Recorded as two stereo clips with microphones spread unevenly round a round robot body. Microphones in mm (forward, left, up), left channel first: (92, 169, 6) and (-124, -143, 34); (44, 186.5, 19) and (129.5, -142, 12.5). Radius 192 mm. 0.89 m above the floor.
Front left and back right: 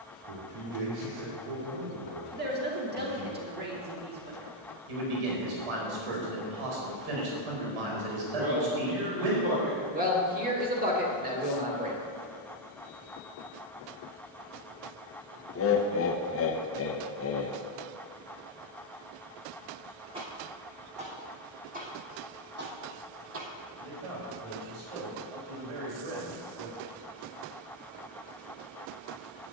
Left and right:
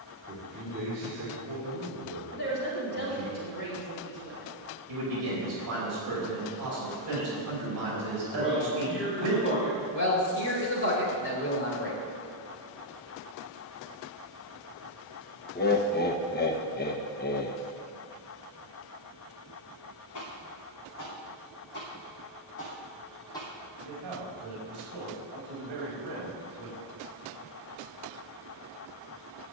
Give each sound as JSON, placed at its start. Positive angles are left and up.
{"t": 0.3, "sound": "a man speaking", "azimuth_deg": -150, "distance_m": 3.0}
{"t": 2.3, "sound": "a woman speaking", "azimuth_deg": 170, "distance_m": 2.5}
{"t": 4.9, "sound": "a man speaking", "azimuth_deg": -130, "distance_m": 4.5}
{"t": 8.3, "sound": "a man speaking", "azimuth_deg": 175, "distance_m": 2.5}
{"t": 9.9, "sound": "a man speaking", "azimuth_deg": 165, "distance_m": 3.0}
{"t": 15.6, "sound": "laughter", "azimuth_deg": 60, "distance_m": 1.1}
{"t": 20.1, "sound": "footsteps", "azimuth_deg": 160, "distance_m": 4.0}
{"t": 23.8, "sound": "a man speaking", "azimuth_deg": -115, "distance_m": 4.5}